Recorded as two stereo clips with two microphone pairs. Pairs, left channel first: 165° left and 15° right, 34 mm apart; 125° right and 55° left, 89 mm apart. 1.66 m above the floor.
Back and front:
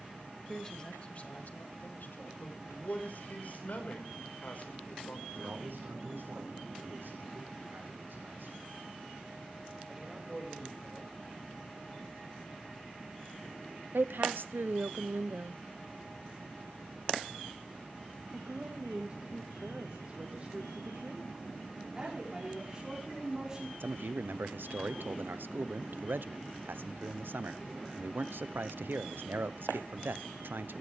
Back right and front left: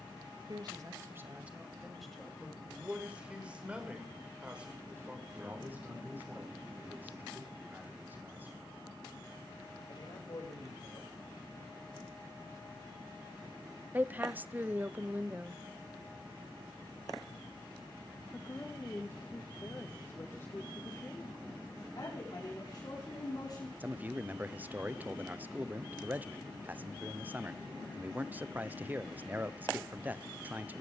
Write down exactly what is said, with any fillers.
Jezus, dat is What is he smelling? They passed through the open window. Some of you remember his story told in our schoolroom to the regiment passing through in the summer, and we weren't surprised to hear of his narrow escape from death trying to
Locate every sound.
0.5 s a woman speaking: 90° left, 2 m; by 2.3 s 150° left, 3 m
2.4 s a man speaking: 130° left, 5 m
5.3 s a man speaking: 15° right, 6.5 m
9.9 s a man speaking: 90° right, 6.5 m
13.9 s a woman speaking: 20° right, 0.7 m
18.3 s a woman speaking: 60° right, 1.8 m
21.9 s a woman speaking: 85° right, 5 m
23.8 s a man speaking: 20° right, 0.9 m